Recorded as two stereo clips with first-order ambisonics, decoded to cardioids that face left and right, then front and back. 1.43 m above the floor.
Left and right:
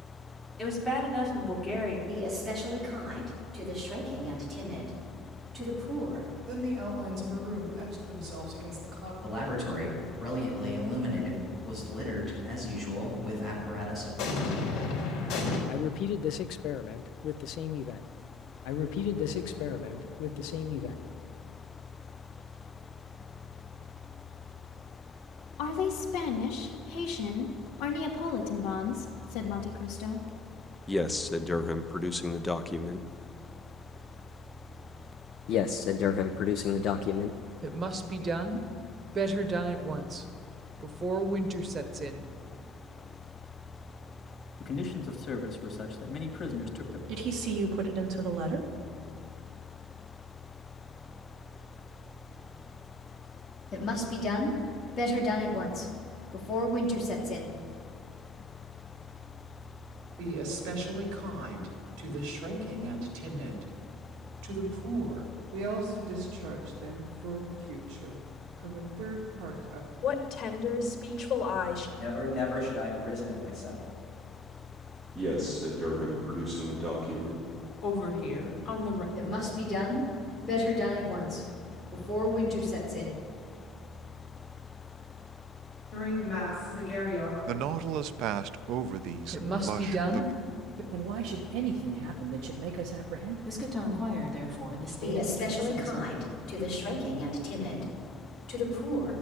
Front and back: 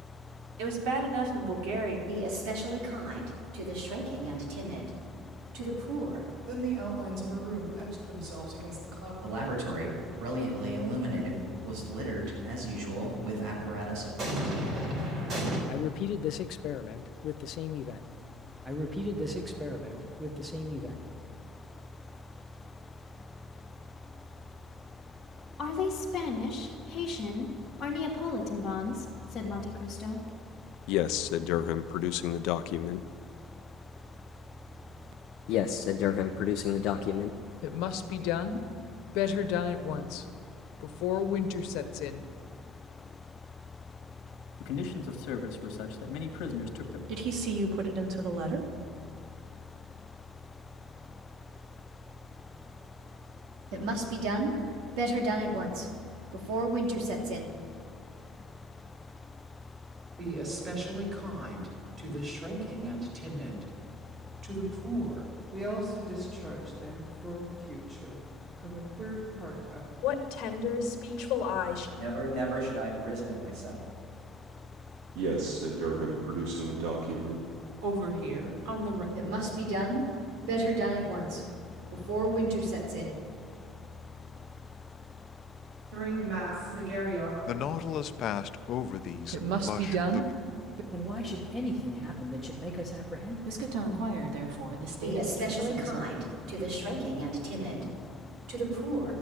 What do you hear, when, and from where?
0.6 s a woman speaking: 175° left, 3 m
2.1 s a woman speaking: 170° right, 3.5 m
6.5 s a woman speaking: 145° right, 6.5 m
9.2 s a man speaking: 175° left, 6.5 m
14.2 s an explosion: 125° left, 3.5 m
15.7 s a man speaking: 45° left, 0.7 m
18.6 s a man speaking: 90° left, 1.2 m
25.6 s a woman speaking: 75° left, 1.8 m
30.9 s a man speaking: 5° left, 0.6 m
35.5 s a man speaking: 45° left, 0.7 m
37.6 s a woman speaking: 25° right, 1.1 m
44.6 s a man speaking: 25° left, 1.9 m
47.1 s a woman speaking: 135° right, 1.9 m
53.7 s a woman speaking: 155° left, 3 m
60.2 s a woman speaking: 110° right, 3.5 m
65.5 s a woman speaking: 110° right, 2.5 m
70.0 s a woman speaking: 40° left, 2 m
72.0 s a man speaking: 150° left, 6.5 m
75.2 s a man speaking: 170° right, 2 m
77.8 s a woman speaking: 155° left, 4 m
79.2 s a woman speaking: 170° left, 5.5 m
85.9 s a woman speaking: 150° left, 7 m
87.5 s a man speaking: 50° right, 0.6 m
89.3 s a woman speaking: 160° right, 1.5 m
90.9 s a man speaking: 105° right, 1.3 m
93.5 s a woman speaking: 175° right, 3 m
95.0 s a woman speaking: 140° left, 5.5 m